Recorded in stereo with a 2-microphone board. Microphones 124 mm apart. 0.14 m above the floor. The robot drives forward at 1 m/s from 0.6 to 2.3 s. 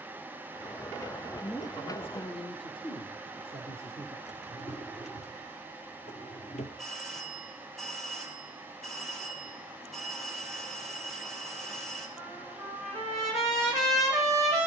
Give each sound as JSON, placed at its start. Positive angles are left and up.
{"t": 1.4, "sound": "a man speaking", "side_deg": 45, "distance_m": 2.0}
{"t": 4.3, "sound": "a drawer", "side_deg": 65, "distance_m": 1.9}
{"t": 6.8, "sound": "a doorbell", "side_deg": 5, "distance_m": 4.5}
{"t": 12.2, "sound": "a trumpet", "side_deg": 0, "distance_m": 7.0}